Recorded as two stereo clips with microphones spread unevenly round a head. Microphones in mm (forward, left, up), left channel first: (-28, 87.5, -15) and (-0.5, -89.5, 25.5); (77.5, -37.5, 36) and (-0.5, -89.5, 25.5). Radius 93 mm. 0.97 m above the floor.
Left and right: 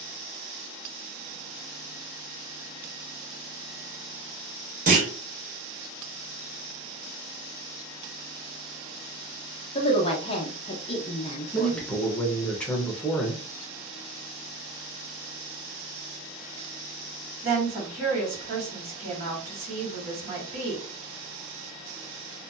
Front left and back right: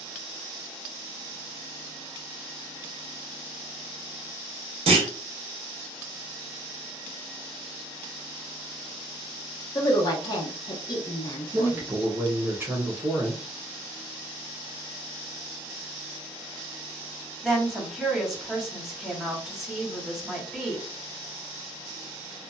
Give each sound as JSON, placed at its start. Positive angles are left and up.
{"t": 4.9, "sound": "a clunk", "azimuth_deg": -130, "distance_m": 1.0}
{"t": 9.8, "sound": "a woman speaking", "azimuth_deg": 75, "distance_m": 0.7}
{"t": 11.5, "sound": "a man speaking", "azimuth_deg": 165, "distance_m": 0.6}
{"t": 17.4, "sound": "a woman speaking", "azimuth_deg": -60, "distance_m": 1.6}